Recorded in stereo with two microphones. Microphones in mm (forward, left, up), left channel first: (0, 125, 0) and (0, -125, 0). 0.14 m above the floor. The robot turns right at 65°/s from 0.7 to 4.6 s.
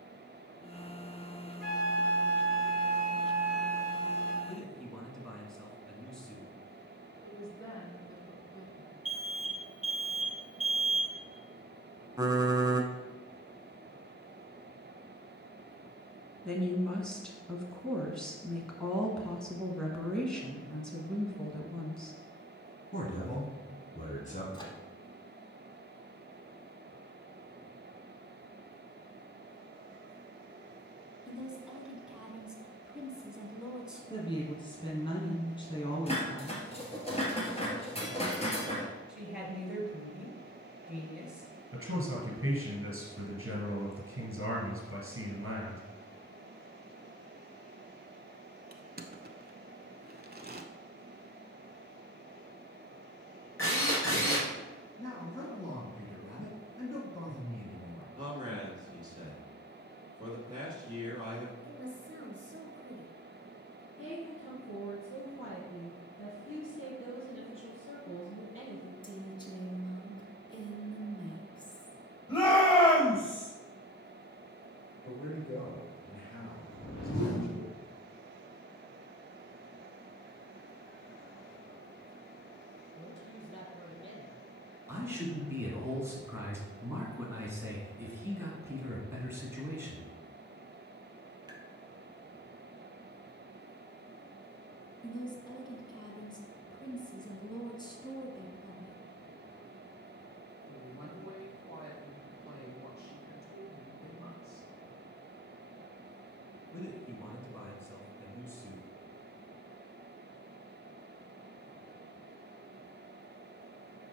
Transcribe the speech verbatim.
He wanted to buy himself a new suit. It was then Then you must, of course, make all possible reparation, answered Wingfold at once. Poor devil, blurted Selden. In those elegant gardens, princes and lords. They'll be able to spend money, which they always have. She had neither beauty, genius. A choice occupation, this for the general of the king's armies by sea and land. Year I have. It must sound so pretty. They can come forward so quietly that few save those in official circles who anything D J Monk in the mix. Lance! But where to go and how? Don't use that word again. I shouldn't be at all surprised, Mark, when I say if he got Peter a better situation. In those elegant cabins, princes and lords stored their plunder. They went away quietly to play what she had told me they must. With it, he wanted to buy himself a new suit.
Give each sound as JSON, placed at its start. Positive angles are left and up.
{"t": 1.6, "sound": "a flute", "azimuth_deg": -130, "distance_m": 0.7}
{"t": 4.5, "sound": "a man speaking", "side_deg": 0, "distance_m": 1.4}
{"t": 7.2, "sound": "a woman speaking", "side_deg": 15, "distance_m": 1.1}
{"t": 9.1, "sound": "an alarm", "side_deg": 25, "distance_m": 0.9}
{"t": 12.2, "sound": "typing on a keyboard", "side_deg": -15, "distance_m": 0.7}
{"t": 16.4, "sound": "a woman speaking", "side_deg": 5, "distance_m": 1.1}
{"t": 22.9, "sound": "a man speaking", "side_deg": 30, "distance_m": 1.5}
{"t": 24.5, "sound": "a microwave", "side_deg": 20, "distance_m": 0.8}
{"t": 31.3, "sound": "a woman speaking", "side_deg": -5, "distance_m": 1.0}
{"t": 34.1, "sound": "a woman speaking", "side_deg": 20, "distance_m": 1.2}
{"t": 36.1, "sound": "dishes clattering", "side_deg": 25, "distance_m": 1.7}
{"t": 39.1, "sound": "a woman speaking", "side_deg": -5, "distance_m": 2.0}
{"t": 41.7, "sound": "a man speaking", "side_deg": -60, "distance_m": 2.0}
{"t": 48.7, "sound": "crushing", "side_deg": -40, "distance_m": 0.6}
{"t": 53.6, "sound": "a drill", "side_deg": 60, "distance_m": 2.5}
{"t": 55.0, "sound": "a man speaking", "side_deg": 15, "distance_m": 1.7}
{"t": 58.2, "sound": "a man speaking", "side_deg": -15, "distance_m": 1.6}
{"t": 61.6, "sound": "a woman speaking", "side_deg": -50, "distance_m": 1.5}
{"t": 64.0, "sound": "a woman speaking", "side_deg": 55, "distance_m": 2.5}
{"t": 69.0, "sound": "a woman speaking", "side_deg": 20, "distance_m": 1.2}
{"t": 72.3, "sound": "a shout", "side_deg": 20, "distance_m": 3.0}
{"t": 75.0, "sound": "a man speaking", "side_deg": 40, "distance_m": 2.5}
{"t": 76.7, "sound": "a whoosh", "side_deg": 45, "distance_m": 2.5}
{"t": 83.0, "sound": "a woman speaking", "side_deg": 20, "distance_m": 1.1}
{"t": 84.9, "sound": "a man speaking", "side_deg": -10, "distance_m": 1.7}
{"t": 91.5, "sound": "tapping", "side_deg": -15, "distance_m": 0.7}
{"t": 95.0, "sound": "a woman speaking", "side_deg": 15, "distance_m": 1.3}
{"t": 100.7, "sound": "a woman speaking", "side_deg": 40, "distance_m": 2.5}
{"t": 106.7, "sound": "a man speaking", "side_deg": 10, "distance_m": 1.7}